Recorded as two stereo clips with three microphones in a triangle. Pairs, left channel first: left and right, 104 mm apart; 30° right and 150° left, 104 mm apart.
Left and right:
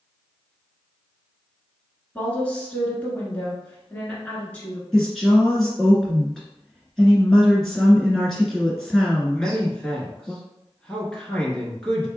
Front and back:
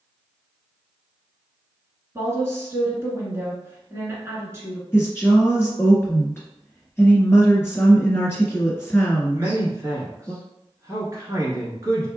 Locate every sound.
2.1 s a woman speaking: 145° left, 1.4 m
4.9 s a woman speaking: 5° left, 1.6 m
9.3 s a man speaking: 160° left, 1.3 m